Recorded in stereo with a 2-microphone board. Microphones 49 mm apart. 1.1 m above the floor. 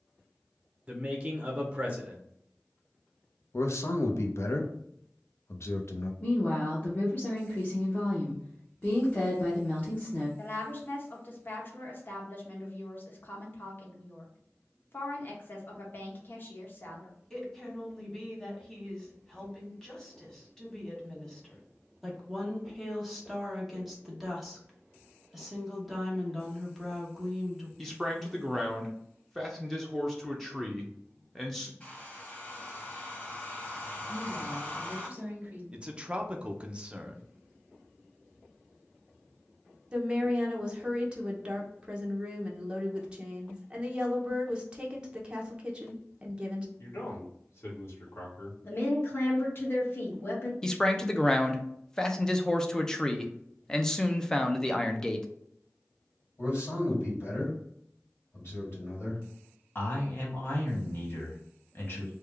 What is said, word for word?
The making of a president. Or a song would be better, observed another. Meanwhile, the rivers are increasing in volume, being fed by the melting snow. The lavishness of this bachelor establishment of yours is common talk in New York, far in excess of a bank cashier's salary. It can only be that he's helping justice to be administered. Like one pale star against the dusk, a single diamond on her brow gleamed. He sprang to the ground, fastened his horse to a tree, and... Meanwhile, the rivers are increasing. It's a tropical concern. So Mariana was hurried to a dark prison room and loaded with chains, and the yellow bird was taken to the castle kitchen and given to... You don't, said Mister Crocker. The men clambered to their feet, weapons... He sprang to the ground, fastened his horse to a tree, and soon found the iron gate. Or a song would be better, observed another. I am Iron Kneader, and should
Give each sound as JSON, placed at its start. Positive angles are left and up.
{"t": 0.9, "sound": "a man speaking", "side_deg": -25, "distance_m": 0.8}
{"t": 3.5, "sound": "a man speaking", "side_deg": 65, "distance_m": 0.6}
{"t": 6.2, "sound": "a woman speaking", "side_deg": 35, "distance_m": 0.9}
{"t": 10.4, "sound": "a woman speaking", "side_deg": 45, "distance_m": 1.1}
{"t": 17.3, "sound": "a woman speaking", "side_deg": 15, "distance_m": 1.5}
{"t": 22.0, "sound": "a woman speaking", "side_deg": -5, "distance_m": 1.2}
{"t": 27.8, "sound": "a man speaking", "side_deg": 5, "distance_m": 0.5}
{"t": 31.8, "sound": "a hair dryer", "side_deg": 35, "distance_m": 1.1}
{"t": 34.1, "sound": "a woman speaking", "side_deg": -35, "distance_m": 1.2}
{"t": 35.7, "sound": "a man speaking", "side_deg": -20, "distance_m": 0.6}
{"t": 39.9, "sound": "a woman speaking", "side_deg": -20, "distance_m": 0.8}
{"t": 46.8, "sound": "a man speaking", "side_deg": 60, "distance_m": 1.4}
{"t": 48.6, "sound": "a woman speaking", "side_deg": 50, "distance_m": 1.3}
{"t": 50.6, "sound": "a man speaking", "side_deg": 10, "distance_m": 0.5}
{"t": 56.4, "sound": "a man speaking", "side_deg": 60, "distance_m": 2.0}
{"t": 59.8, "sound": "a man speaking", "side_deg": 45, "distance_m": 1.4}